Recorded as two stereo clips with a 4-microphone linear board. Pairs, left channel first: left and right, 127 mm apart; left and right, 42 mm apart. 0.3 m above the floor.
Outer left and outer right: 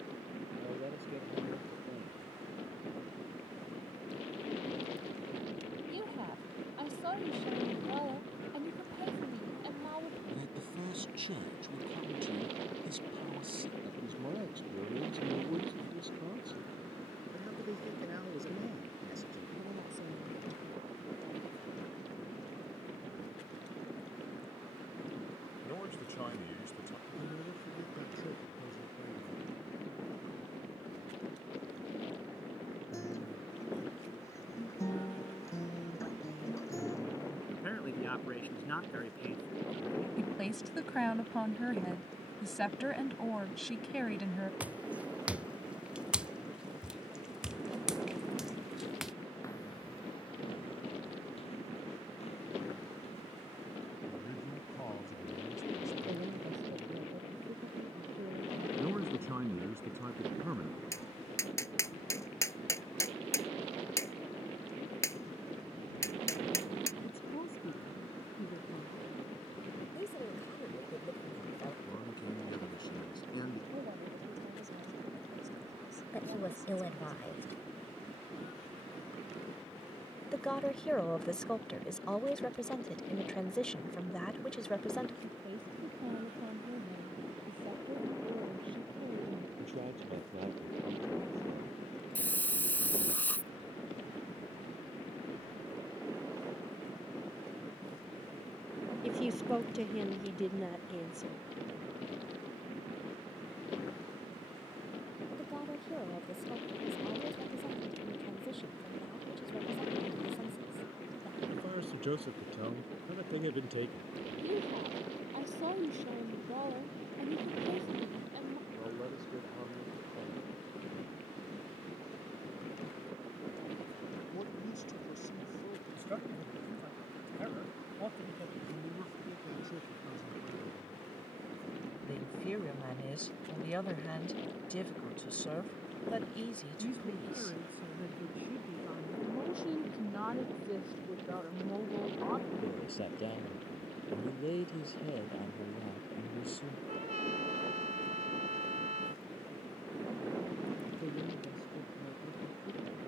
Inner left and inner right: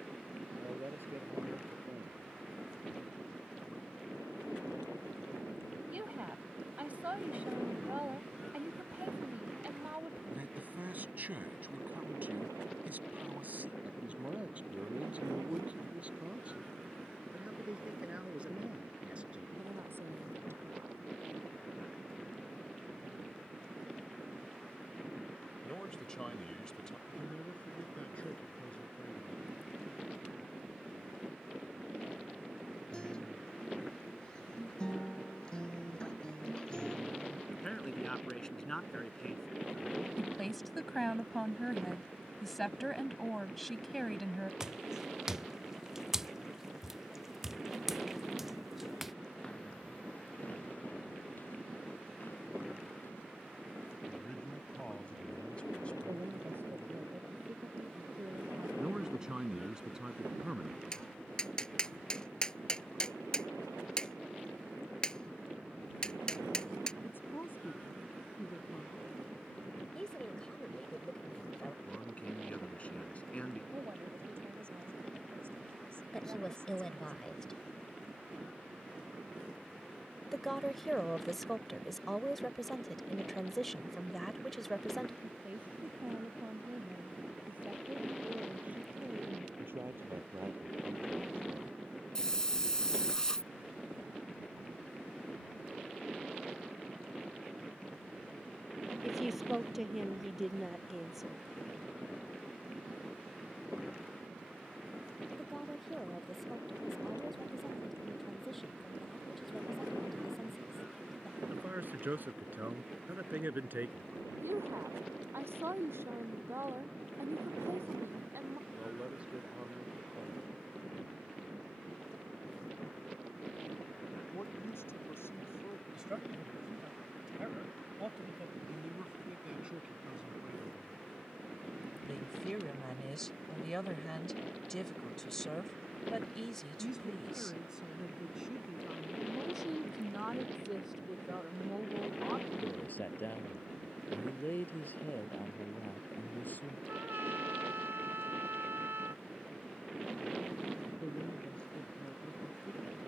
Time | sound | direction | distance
0.6 | a man speaking | 65° right (ahead or behind) | ?
5.9 | a woman speaking | 45° right (ahead or behind) | ?
10.3 | a man speaking | 50° right (ahead or behind) | ?
13.8 | a man speaking | 35° right (ahead or behind) | ?
17.3 | a man speaking | 30° right (ahead or behind) | ?
19.6 | a woman speaking | 85° right | ?
25.6 | a man speaking | 20° left (ahead or behind) | ?
27.1 | a man speaking | 30° left (ahead or behind) | ?
32.9 | a guitar | 25° left (ahead or behind) | ?
37.5 | a man speaking | 15° left (ahead or behind) | ?
40.2 | a woman speaking | 5° left (ahead or behind) | ?
44.6 | footsteps | 15° right (ahead or behind) | ?
49.4 | footsteps | 25° left (ahead or behind) | ?
54.1 | a man speaking | 30° left (ahead or behind) | ?
56.1 | a woman speaking | 75° right (ahead or behind) | ?
58.8 | a man speaking | 20° right (ahead or behind) | ?
60.9 | tapping | 25° left (ahead or behind) | ?
67.0 | a woman speaking | 60° left (ahead or behind) | ?
70.0 | a woman speaking | 25° left (ahead or behind) | ?
71.8 | a man speaking | 40° left (ahead or behind) | ?
73.7 | a woman speaking | 75° right (ahead or behind) | ?
76.1 | a woman speaking | 20° left (ahead or behind) | ?
80.3 | a woman speaking | 5° left (ahead or behind) | ?
85.2 | a woman speaking | 45° right (ahead or behind) | ?
89.6 | a man speaking | 65° right (ahead or behind) | ?
92.2 | a hiss | 15° left (ahead or behind) | ?
99.0 | a woman speaking | 5° right (ahead or behind) | ?
105.4 | a woman speaking | centre (ahead or behind) | ?
111.5 | a man speaking | 55° right (ahead or behind) | ?
114.4 | a woman speaking | 85° right | ?
118.7 | a man speaking | 30° right (ahead or behind) | ?
124.3 | a woman speaking | 85° left | ?
125.9 | a man speaking | 20° right (ahead or behind) | ?
128.6 | a man speaking | 30° right (ahead or behind) | ?
132.0 | a woman speaking | 10° left (ahead or behind) | ?
136.8 | a woman speaking | 15° right (ahead or behind) | ?
139.3 | a woman speaking | 10° right (ahead or behind) | ?
142.6 | a man speaking | 50° left (ahead or behind) | ?
146.9 | a trumpet | 70° right (ahead or behind) | ?
151.0 | a woman speaking | 35° left (ahead or behind) | ?